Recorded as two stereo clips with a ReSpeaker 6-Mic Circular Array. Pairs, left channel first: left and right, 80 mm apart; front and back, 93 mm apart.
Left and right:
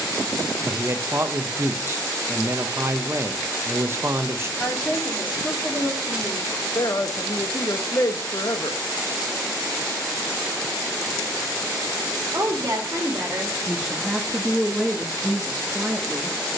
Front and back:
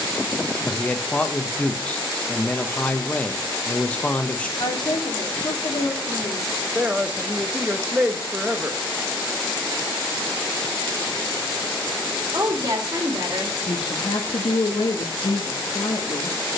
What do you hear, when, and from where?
0.7 s a man speaking: 65° right, 0.9 m
4.6 s a woman speaking: 20° left, 2.5 m
6.8 s a man speaking: 105° left, 1.1 m
12.3 s a woman speaking: 135° right, 1.7 m
13.7 s a woman speaking: 5° right, 1.2 m